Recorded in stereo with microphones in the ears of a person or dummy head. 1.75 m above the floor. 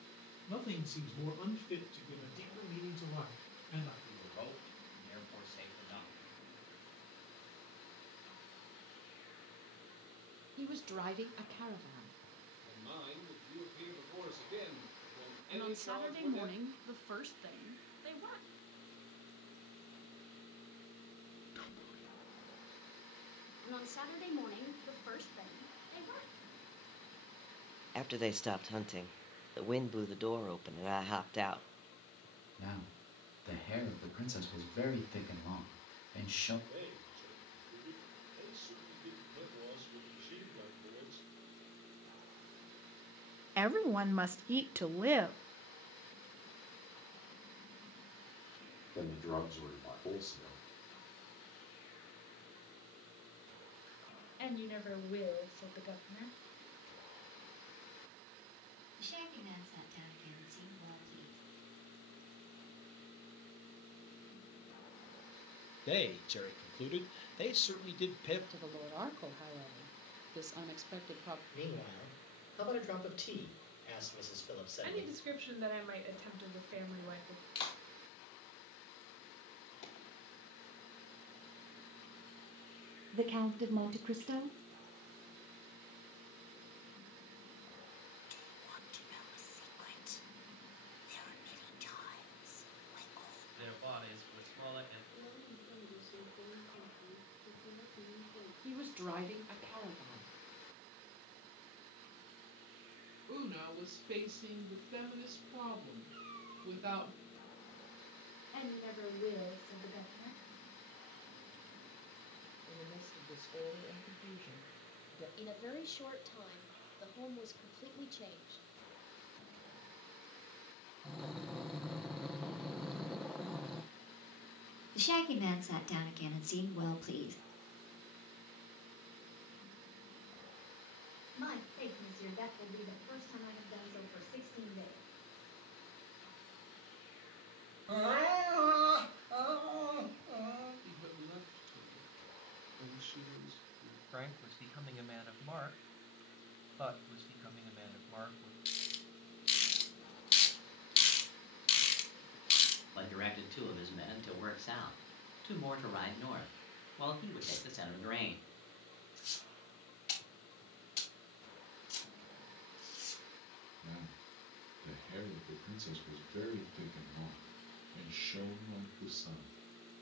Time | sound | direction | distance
0.5 | a man speaking | 30° left (ahead or behind) | 2.5 m
4.0 | a man speaking | 55° left (ahead or behind) | 5 m
10.6 | a woman speaking | 55° right (ahead or behind) | 1.3 m
12.7 | a man speaking | 40° right (ahead or behind) | 4.5 m
15.5 | a woman speaking | 85° right | 0.8 m
21.6 | whispering | 60° left (ahead or behind) | 0.8 m
23.6 | a woman speaking | 70° left (ahead or behind) | 1.7 m
27.9 | a man speaking | 5° right (ahead or behind) | 0.5 m
32.6 | a man speaking | 75° left (ahead or behind) | 2.5 m
36.7 | a man speaking | 55° right (ahead or behind) | 5 m
43.6 | a woman speaking | 15° right (ahead or behind) | 0.5 m
49.0 | a man speaking | 25° left (ahead or behind) | 3.5 m
54.4 | a woman speaking | 60° left (ahead or behind) | 1.6 m
59.0 | a woman speaking | 55° right (ahead or behind) | 5.5 m
65.9 | a man speaking | 35° left (ahead or behind) | 0.9 m
68.5 | a woman speaking | 20° right (ahead or behind) | 1.0 m
71.5 | a man speaking | 55° left (ahead or behind) | 5 m
74.8 | a woman speaking | 70° right (ahead or behind) | 1.7 m
77.5 | a clap | 30° left (ahead or behind) | 3 m
79.8 | a dropped coin | 70° left (ahead or behind) | 4.5 m
83.1 | a woman speaking | 35° right (ahead or behind) | 0.7 m
88.3 | whispering | 50° left (ahead or behind) | 0.7 m
93.6 | a man speaking | 80° right | 2.5 m
95.1 | a woman speaking | 40° left (ahead or behind) | 4 m
98.6 | a woman speaking | 10° right (ahead or behind) | 2 m
103.3 | a woman speaking | 55° right (ahead or behind) | 1.9 m
106.1 | a cat meowing | 40° right (ahead or behind) | 3 m
108.5 | a woman speaking | 85° left | 2.5 m
112.7 | a woman speaking | 10° left (ahead or behind) | 1.1 m
115.4 | a woman speaking | 20° left (ahead or behind) | 1.4 m
121.0 | breathing | 5° right (ahead or behind) | 0.5 m
125.0 | a woman speaking | 75° left (ahead or behind) | 1.7 m
131.3 | a woman speaking | 80° left | 2.5 m
137.9 | crying | 35° right (ahead or behind) | 1.6 m
140.8 | a woman speaking | 80° right | 1.5 m
144.1 | a man speaking | 10° right (ahead or behind) | 0.9 m
148.7 | a rattle | 30° left (ahead or behind) | 1.5 m
152.9 | a man speaking | 70° left (ahead or behind) | 2 m
157.4 | tearing paper | 60° left (ahead or behind) | 4.5 m
163.8 | a man speaking | 70° right (ahead or behind) | 5 m